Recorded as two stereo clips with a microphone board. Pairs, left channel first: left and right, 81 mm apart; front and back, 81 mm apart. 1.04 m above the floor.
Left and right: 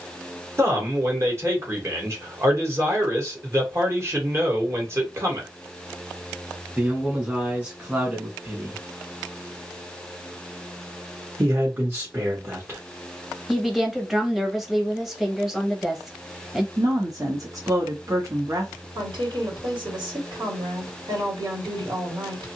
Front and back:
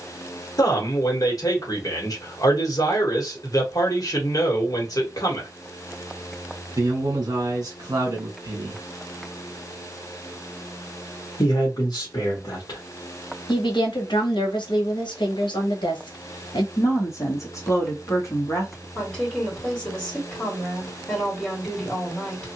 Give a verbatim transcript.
Some, when they take revenge, are desirous the party should know whence it cometh. The young woman's eyes clouded with pity. He had been spared that. He began to drum nervously with his fingers on the desk. And nonsense, exploded Bertram wrathfully. I'm taking the place of a sick comrade, and I'll be on duty all night.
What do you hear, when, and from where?
0.6 s a man speaking: 40° right, 1.4 m
6.8 s a man speaking: 165° right, 1.1 m
11.4 s a man speaking: 30° right, 1.1 m
13.5 s a woman speaking: 5° right, 1.0 m
16.8 s a woman speaking: 50° right, 1.1 m
18.9 s a woman speaking: 80° right, 1.9 m